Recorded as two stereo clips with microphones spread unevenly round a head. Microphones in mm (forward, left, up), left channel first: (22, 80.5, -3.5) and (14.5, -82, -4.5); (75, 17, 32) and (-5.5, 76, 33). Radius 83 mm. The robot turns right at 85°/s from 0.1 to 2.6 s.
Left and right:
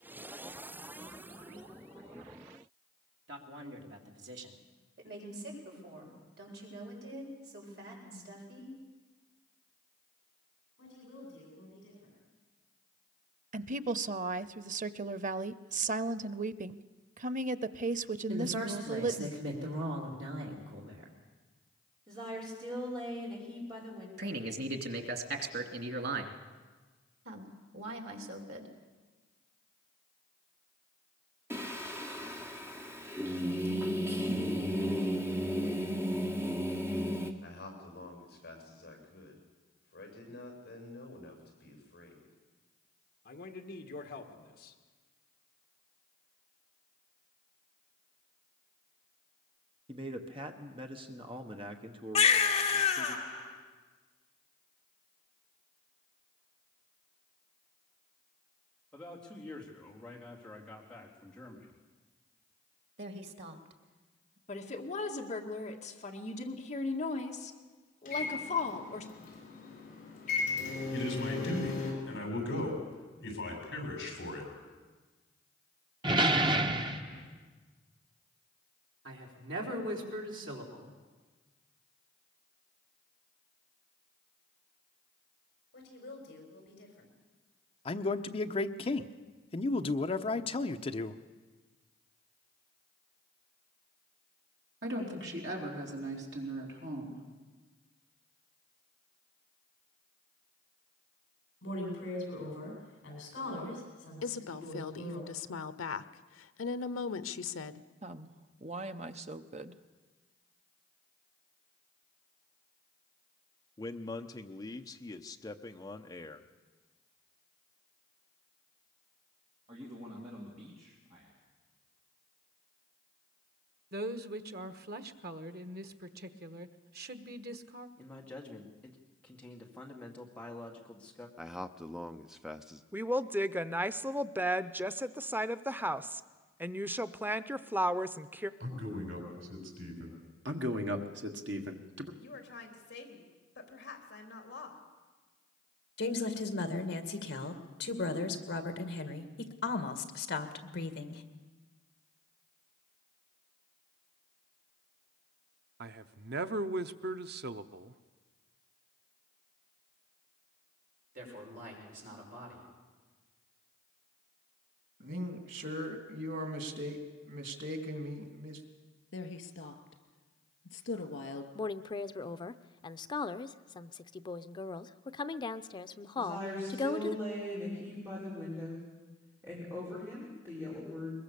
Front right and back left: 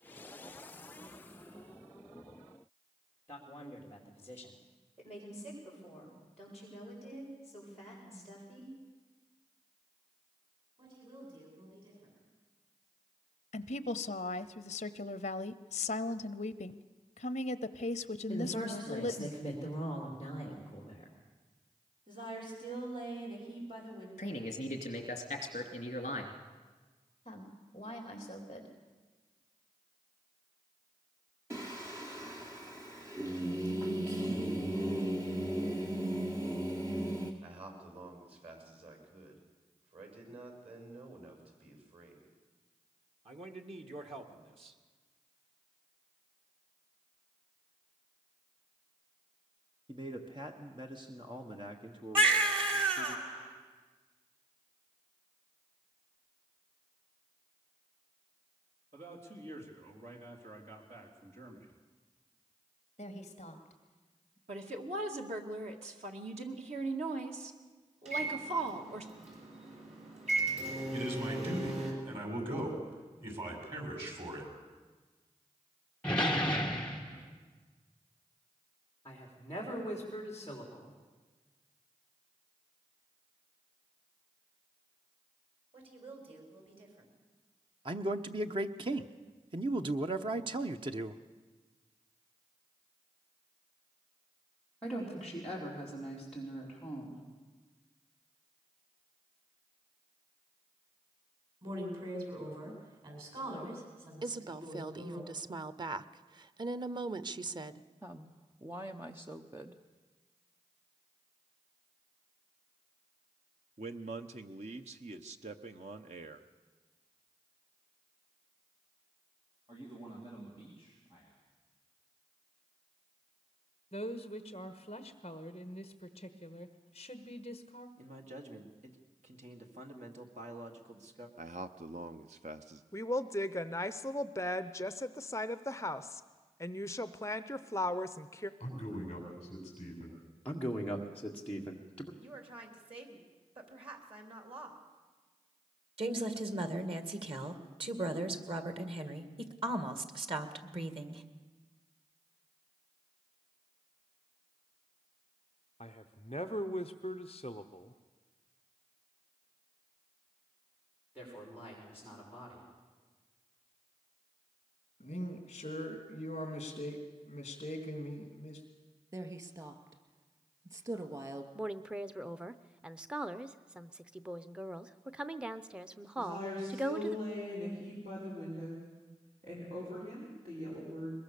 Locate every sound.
3.3 s a man speaking: 115° right, 3 m
5.0 s a woman speaking: 125° right, 7.5 m
10.8 s a woman speaking: 110° left, 8 m
13.5 s a woman speaking: 50° right, 0.7 m
18.3 s a woman speaking: 105° right, 2.5 m
22.1 s a woman speaking: 160° right, 6 m
24.2 s a man speaking: 70° right, 2.5 m
27.2 s a woman speaking: 95° right, 3.5 m
31.5 s singing: 160° right, 1.5 m
37.4 s a man speaking: 125° left, 7.5 m
43.2 s a man speaking: 125° left, 1.9 m
49.9 s a man speaking: 155° right, 1.2 m
52.1 s a baby crying: 135° left, 1.8 m
58.9 s a man speaking: 175° left, 4 m
63.0 s a woman speaking: 85° right, 2 m
64.5 s a woman speaking: 140° left, 2 m
68.0 s a microwave: 135° left, 6.5 m
70.9 s a man speaking: 115° left, 7 m
76.0 s a door slam: 115° right, 0.9 m
79.0 s a man speaking: 110° right, 4 m
85.7 s a woman speaking: 120° left, 6.5 m
87.8 s a man speaking: 135° left, 0.9 m
94.8 s a woman speaking: 120° right, 4 m
101.6 s a woman speaking: 110° left, 9.5 m
104.2 s a woman speaking: 100° left, 0.9 m
108.0 s a woman speaking: 140° right, 0.9 m
113.8 s a man speaking: 160° left, 1.0 m
119.7 s a man speaking: 150° right, 3 m
123.9 s a woman speaking: 85° right, 1.2 m
128.0 s a man speaking: 170° left, 2 m
131.4 s a man speaking: straight behind, 0.6 m
132.9 s a woman speaking: 30° right, 0.6 m
138.6 s a man speaking: 90° right, 6.5 m
140.4 s a man speaking: 120° right, 1.7 m
142.2 s a woman speaking: 115° left, 3.5 m
146.0 s a woman speaking: 115° left, 2.5 m
149.4 s a woman speaking: 115° left, 1.8 m
155.8 s a man speaking: 90° right, 0.7 m
161.2 s a man speaking: 135° right, 6.5 m
165.0 s a man speaking: 80° right, 3 m
169.1 s a woman speaking: 90° left, 2.5 m
171.6 s a woman speaking: 80° left, 0.6 m
176.2 s a woman speaking: 170° right, 5.5 m